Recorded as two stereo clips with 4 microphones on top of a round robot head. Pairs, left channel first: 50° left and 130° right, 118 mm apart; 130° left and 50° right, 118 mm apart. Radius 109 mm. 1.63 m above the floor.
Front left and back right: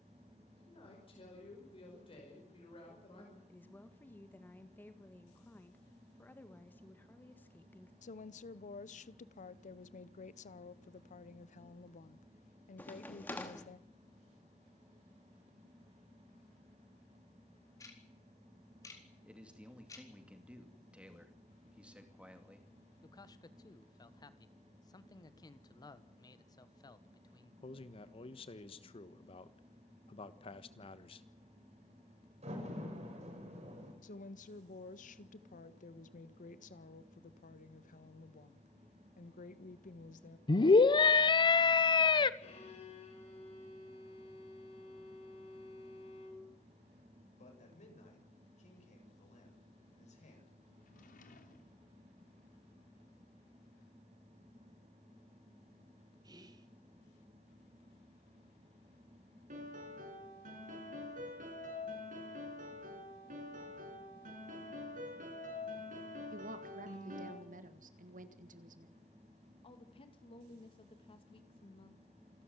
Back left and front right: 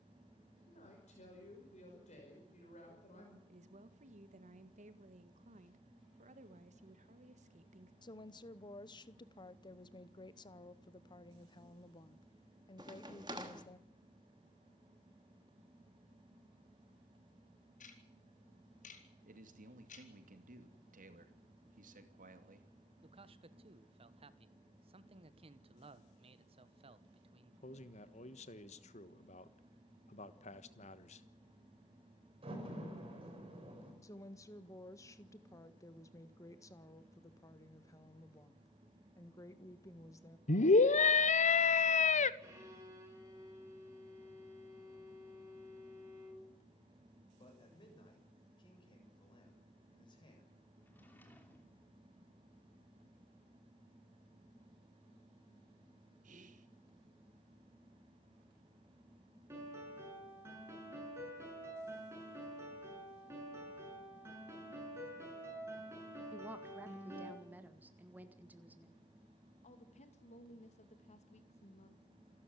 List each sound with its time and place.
0.6 s a man speaking: 95° left, 5.5 m
3.5 s a woman speaking: 25° right, 1.8 m
8.0 s a woman speaking: 75° left, 1.0 m
12.8 s a crack: 15° right, 1.1 m
17.8 s ticking: 115° left, 4 m
19.2 s a man speaking: 45° right, 2.5 m
23.0 s a man speaking: 10° right, 1.4 m
27.6 s a man speaking: 95° left, 1.3 m
32.4 s a door slam: 100° right, 6.5 m
34.0 s a woman speaking: 65° left, 1.5 m
40.5 s a scream: 105° left, 1.1 m
42.4 s a violin: 15° left, 6.5 m
47.4 s a man speaking: 75° left, 8 m
50.8 s a drawer: 55° left, 3 m
56.2 s whispering: 70° right, 1.1 m
59.5 s a piano: 120° right, 7 m
66.3 s a woman speaking: 130° right, 1.9 m
69.6 s a woman speaking: 95° left, 2.5 m